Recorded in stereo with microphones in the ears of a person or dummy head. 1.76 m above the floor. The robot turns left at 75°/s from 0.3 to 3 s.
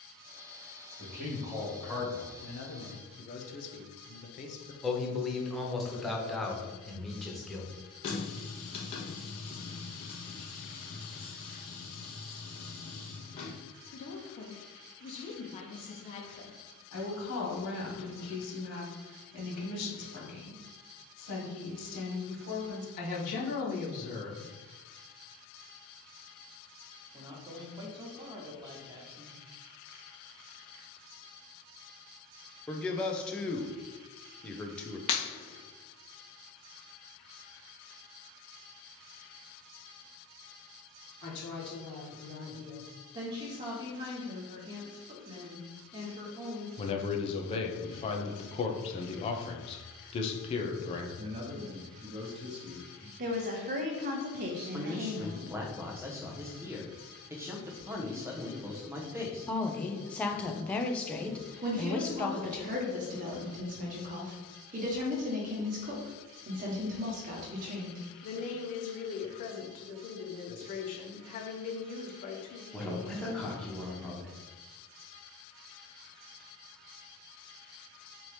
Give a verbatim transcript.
The king called the cardinal. Another morning, he rose to his feet, and in the face of the foe he believed almost without doubt in Nietzsche's guilt. Rodolfo, it was written by Missus Radcliffe. I will call around in case you have any commissions for me, said he, standing before Prince. I have generally observed. We're not going quite so far, replied Jackson. Forgive us too, he heard two. I tried to laugh at the idea. Then she saw behind her her aunt's footmen and her own. Whenever it is obeyed, we find that the corpse and the offerings disappear during another minute. He rose to his feet. There was a hurried consultation. Formation of the black box, I saw his ear. It jumped upon me suddenly close to my face. Polly sat up very straight when and whisked off the heard of this development in Smetryakov. He determined to make him his cook and sent him to Moscow to be trained. The name is really a present to the food administration, having been used by two. What a weathercock you are, Polly.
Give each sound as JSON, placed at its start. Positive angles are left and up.
{"t": 1.0, "sound": "a man speaking", "azimuth_deg": -120, "distance_m": 1.7}
{"t": 2.4, "sound": "a man speaking", "azimuth_deg": 85, "distance_m": 0.8}
{"t": 4.8, "sound": "a man speaking", "side_deg": 0, "distance_m": 0.8}
{"t": 8.0, "sound": "a running tap", "side_deg": 30, "distance_m": 1.5}
{"t": 13.9, "sound": "a woman speaking", "side_deg": 30, "distance_m": 0.6}
{"t": 16.9, "sound": "a woman speaking", "side_deg": 85, "distance_m": 1.8}
{"t": 23.0, "sound": "a man speaking", "side_deg": 45, "distance_m": 1.7}
{"t": 27.1, "sound": "a man speaking", "side_deg": -20, "distance_m": 0.8}
{"t": 32.7, "sound": "a man speaking", "side_deg": 5, "distance_m": 0.5}
{"t": 35.1, "sound": "breaking glass", "side_deg": 25, "distance_m": 0.9}
{"t": 41.2, "sound": "a woman speaking", "side_deg": 30, "distance_m": 1.9}
{"t": 43.1, "sound": "a woman speaking", "side_deg": -20, "distance_m": 0.7}
{"t": 46.8, "sound": "a man speaking", "side_deg": 30, "distance_m": 0.6}
{"t": 51.2, "sound": "a man speaking", "side_deg": -30, "distance_m": 0.8}
{"t": 53.2, "sound": "a woman speaking", "side_deg": -30, "distance_m": 0.6}
{"t": 54.7, "sound": "a man speaking", "side_deg": -15, "distance_m": 0.8}
{"t": 59.5, "sound": "a woman speaking", "side_deg": 5, "distance_m": 0.5}
{"t": 61.6, "sound": "a woman speaking", "side_deg": -45, "distance_m": 1.3}
{"t": 68.2, "sound": "a woman speaking", "side_deg": 40, "distance_m": 0.8}
{"t": 72.7, "sound": "a man speaking", "side_deg": 5, "distance_m": 0.8}